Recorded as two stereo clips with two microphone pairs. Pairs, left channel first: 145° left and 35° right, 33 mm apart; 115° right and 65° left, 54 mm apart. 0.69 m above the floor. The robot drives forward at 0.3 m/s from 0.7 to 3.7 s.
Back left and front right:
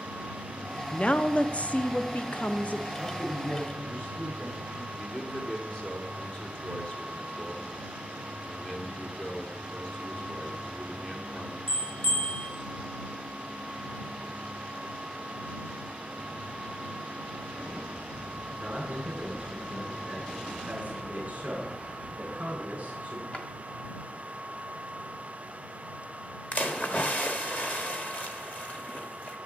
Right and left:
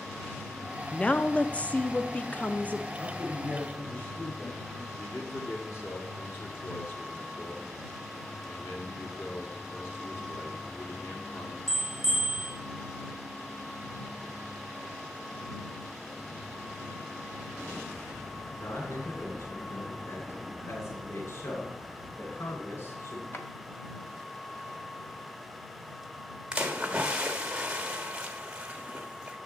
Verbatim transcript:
Now let's see what becomes of Tom. He did forgive himself once or twice with the twelve, and then he would go first to his wife, he would again come. Now I think that as it shows, the Congress should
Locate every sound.
0.9 s a woman speaking: 170° right, 0.6 m; by 2.8 s 175° right, 1.0 m
2.9 s a man speaking: 170° right, 3.5 m
4.9 s a man speaking: 150° right, 2.5 m
11.7 s a bell: 150° left, 2.5 m
18.6 s a man speaking: 90° right, 3 m
23.3 s a drawer: 155° right, 1.4 m
26.5 s a splash: 130° left, 1.4 m